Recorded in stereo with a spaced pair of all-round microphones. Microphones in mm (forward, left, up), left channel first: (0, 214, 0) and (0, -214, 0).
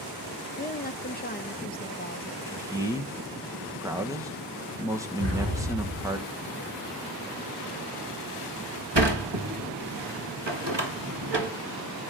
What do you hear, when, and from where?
0.6 s a woman speaking: 20° left (ahead or behind), 1.2 m
2.5 s a man speaking: 5° right (ahead or behind), 1.7 m
5.2 s an explosion: 85° right, 5.5 m
8.9 s a sliding door: 80° right, 1.9 m